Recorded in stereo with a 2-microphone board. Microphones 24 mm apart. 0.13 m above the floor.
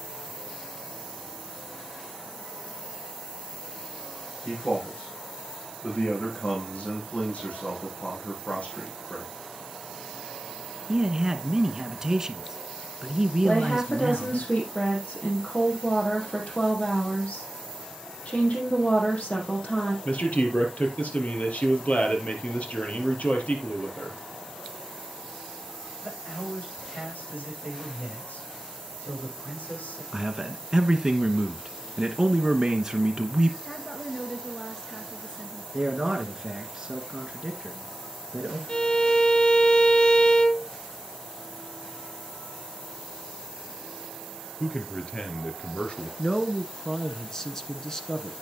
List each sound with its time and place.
4.5 s a man speaking: 60° left (ahead or behind), 5.5 m
10.9 s a man speaking: 20° right (ahead or behind), 1.1 m
13.4 s a woman speaking: 60° left (ahead or behind), 4.5 m
20.1 s a man speaking: 65° left (ahead or behind), 3 m
26.0 s a man speaking: 80° left, 8 m
30.1 s a man speaking: 15° right (ahead or behind), 1.0 m
33.6 s a woman speaking: 25° left (ahead or behind), 2 m
35.7 s a man speaking: 15° right (ahead or behind), 1.7 m
38.7 s a violin: 35° left (ahead or behind), 0.6 m
44.6 s a man speaking: 40° left (ahead or behind), 2 m
46.2 s a man speaking: 25° left (ahead or behind), 1.3 m